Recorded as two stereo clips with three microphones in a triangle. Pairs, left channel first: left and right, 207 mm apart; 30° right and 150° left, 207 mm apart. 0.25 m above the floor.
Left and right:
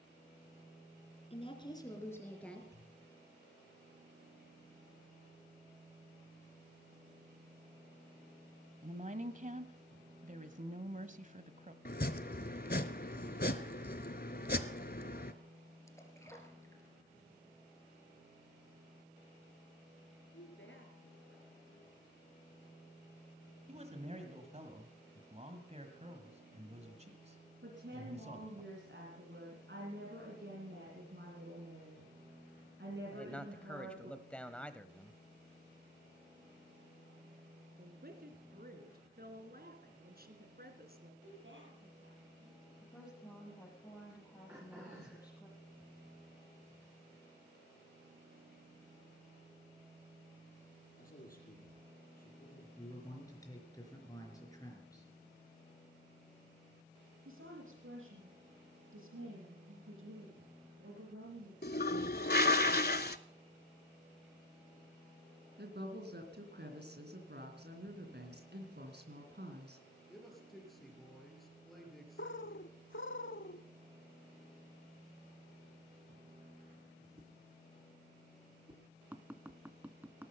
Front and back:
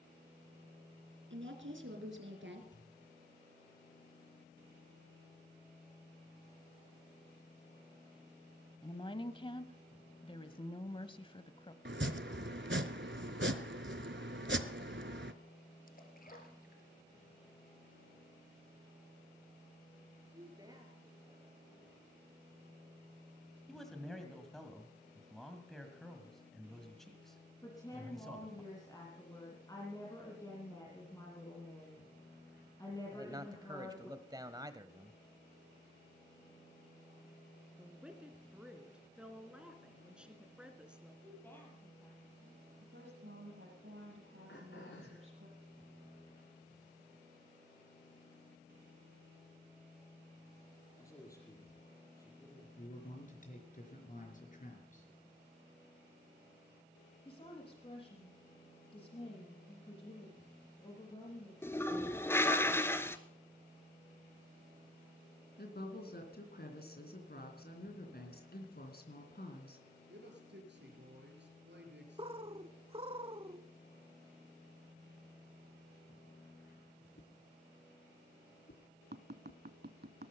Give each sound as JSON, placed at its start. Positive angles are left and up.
{"t": 1.3, "sound": "a woman speaking", "azimuth_deg": 150, "distance_m": 2.5}
{"t": 2.7, "sound": "a pop", "azimuth_deg": -55, "distance_m": 4.0}
{"t": 8.8, "sound": "a woman speaking", "azimuth_deg": -80, "distance_m": 1.1}
{"t": 11.8, "sound": "chopping", "azimuth_deg": 125, "distance_m": 0.7}
{"t": 15.9, "sound": "a splash", "azimuth_deg": 15, "distance_m": 2.5}
{"t": 20.3, "sound": "a woman speaking", "azimuth_deg": 80, "distance_m": 4.5}
{"t": 23.7, "sound": "a man speaking", "azimuth_deg": -115, "distance_m": 1.8}
{"t": 27.6, "sound": "a woman speaking", "azimuth_deg": -100, "distance_m": 3.0}
{"t": 33.1, "sound": "a man speaking", "azimuth_deg": 165, "distance_m": 0.9}
{"t": 37.8, "sound": "a woman speaking", "azimuth_deg": -125, "distance_m": 2.5}
{"t": 41.2, "sound": "a woman speaking", "azimuth_deg": -110, "distance_m": 7.0}
{"t": 42.8, "sound": "a woman speaking", "azimuth_deg": 165, "distance_m": 6.5}
{"t": 44.5, "sound": "throat clearing", "azimuth_deg": -10, "distance_m": 8.0}
{"t": 51.0, "sound": "a man speaking", "azimuth_deg": 45, "distance_m": 6.5}
{"t": 52.8, "sound": "a man speaking", "azimuth_deg": 15, "distance_m": 4.0}
{"t": 57.2, "sound": "a woman speaking", "azimuth_deg": -95, "distance_m": 8.0}
{"t": 61.6, "sound": "a toilet flushing", "azimuth_deg": 45, "distance_m": 0.8}
{"t": 65.6, "sound": "a woman speaking", "azimuth_deg": -65, "distance_m": 3.0}
{"t": 70.1, "sound": "a man speaking", "azimuth_deg": 180, "distance_m": 4.0}
{"t": 72.2, "sound": "a bird", "azimuth_deg": 90, "distance_m": 0.6}
{"t": 77.2, "sound": "a whoosh", "azimuth_deg": -25, "distance_m": 1.9}
{"t": 79.1, "sound": "tapping", "azimuth_deg": -170, "distance_m": 0.6}